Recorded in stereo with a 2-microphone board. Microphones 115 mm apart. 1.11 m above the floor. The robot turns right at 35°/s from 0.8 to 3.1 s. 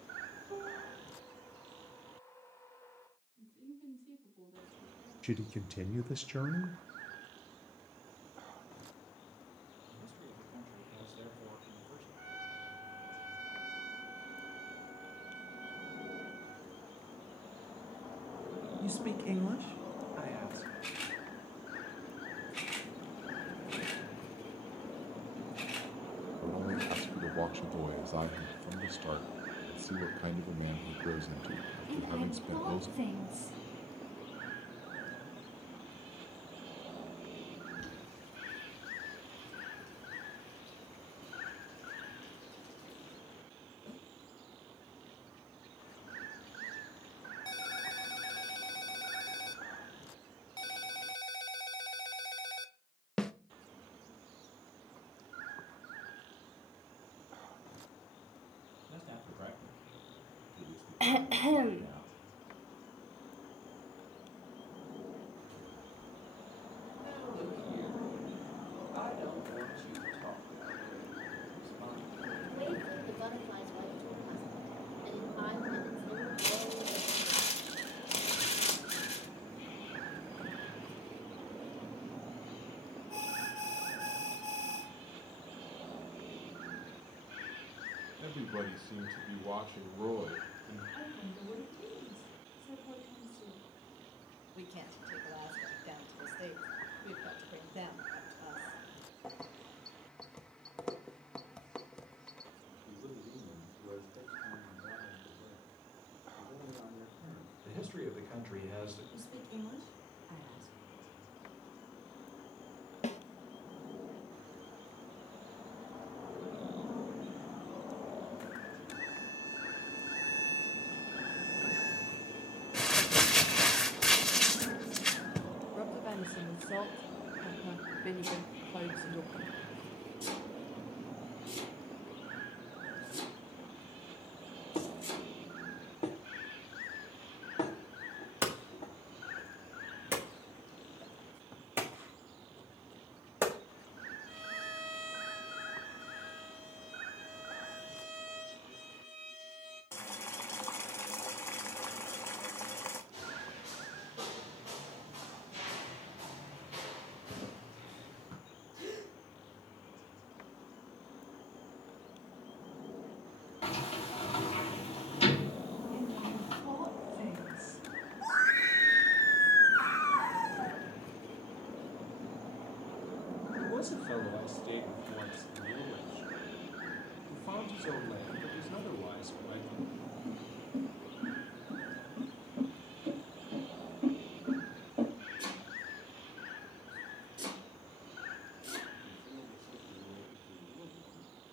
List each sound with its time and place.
0.5 s a piano: 50° right (ahead or behind), 5.5 m; by 1.1 s 60° right (ahead or behind), 5.5 m
3.4 s a woman speaking: 85° right, 6 m
5.2 s a man speaking: 5° right (ahead or behind), 0.5 m
9.9 s a man speaking: 70° right (ahead or behind), 2.5 m
12.2 s a trumpet: 25° right (ahead or behind), 2 m
18.8 s a woman speaking: 15° right (ahead or behind), 1.2 m
20.8 s a camera shutter: 5° left (ahead or behind), 3 m
26.4 s a man speaking: 60° right (ahead or behind), 0.7 m
31.9 s a woman speaking: 70° right (ahead or behind), 2 m
37.8 s boiling: 70° right (ahead or behind), 4.5 m
43.9 s a snare drum: 50° right (ahead or behind), 4 m
47.5 s a ringtone: 35° left (ahead or behind), 0.6 m
53.2 s a snare drum: 5° left (ahead or behind), 0.5 m
58.9 s a man speaking: 50° right (ahead or behind), 4 m
61.0 s throat clearing: 70° right (ahead or behind), 0.7 m
65.5 s a cupboard door: 75° right (ahead or behind), 5.5 m
67.0 s a woman speaking: 70° right (ahead or behind), 5 m
72.5 s a woman speaking: 70° right (ahead or behind), 3 m
76.4 s crumpling: 65° left (ahead or behind), 1.6 m
83.1 s an alarm: 80° right, 6.5 m
88.2 s a man speaking: 40° right (ahead or behind), 1.2 m
90.9 s a woman speaking: 5° left (ahead or behind), 3.5 m
94.5 s a woman speaking: 70° right (ahead or behind), 1.6 m
99.2 s keys jangling: 5° left (ahead or behind), 1.1 m
102.8 s a man speaking: 55° right (ahead or behind), 2.5 m
107.6 s a man speaking: 10° right (ahead or behind), 3 m
109.1 s a woman speaking: 35° right (ahead or behind), 3.5 m
113.0 s a snare drum: 80° left, 0.6 m
118.9 s a violin: 25° left (ahead or behind), 2 m
122.7 s crumpling: 5° left (ahead or behind), 0.9 m
125.8 s a woman speaking: 15° left (ahead or behind), 0.7 m
128.2 s chopping: 50° right (ahead or behind), 4.5 m
134.8 s dishes clattering: 75° left (ahead or behind), 1.4 m
138.4 s hammering: 20° right (ahead or behind), 1.8 m
144.3 s a violin: 75° right (ahead or behind), 5 m
149.9 s boiling: 20° left (ahead or behind), 1.0 m
153.1 s footsteps: 65° right (ahead or behind), 6.5 m; by 158.4 s 75° right (ahead or behind), 4.5 m
158.7 s a gasp: 35° right (ahead or behind), 3 m
163.6 s a sliding door: 65° left (ahead or behind), 1.6 m
165.9 s a woman speaking: 85° right, 7 m
168.2 s a scream: 25° left (ahead or behind), 1.2 m
173.6 s a man speaking: 55° left (ahead or behind), 1.5 m
179.8 s footsteps: 35° right (ahead or behind), 3 m; by 185.1 s 80° right, 6 m
185.4 s chopping: 45° right (ahead or behind), 4 m
189.1 s a man speaking: 35° right (ahead or behind), 2.0 m